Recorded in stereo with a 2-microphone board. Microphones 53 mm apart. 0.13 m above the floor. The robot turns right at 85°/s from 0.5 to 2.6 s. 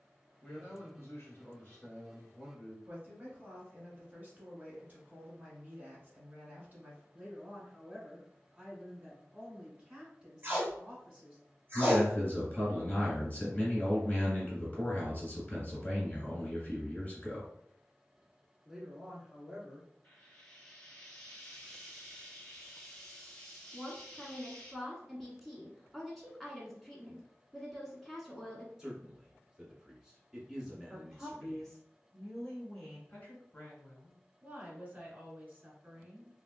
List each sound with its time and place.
0.4 s a man speaking: 30° left, 1.8 m; by 2.8 s 150° right, 1.8 m
2.9 s a woman speaking: 30° right (ahead or behind), 1.4 m
7.1 s a woman speaking: 15° right (ahead or behind), 1.5 m
10.4 s tape being pulled: 40° right (ahead or behind), 1.9 m
11.7 s a man speaking: 25° left (ahead or behind), 1.7 m
18.6 s a woman speaking: centre (ahead or behind), 1.4 m
20.0 s frying: 5° left (ahead or behind), 1.7 m
23.7 s a woman speaking: centre (ahead or behind), 1.0 m
28.8 s a man speaking: 10° right (ahead or behind), 1.3 m
30.9 s a woman speaking: 5° left (ahead or behind), 1.3 m
33.1 s a woman speaking: 25° left (ahead or behind), 1.5 m
34.4 s a woman speaking: 30° right (ahead or behind), 1.2 m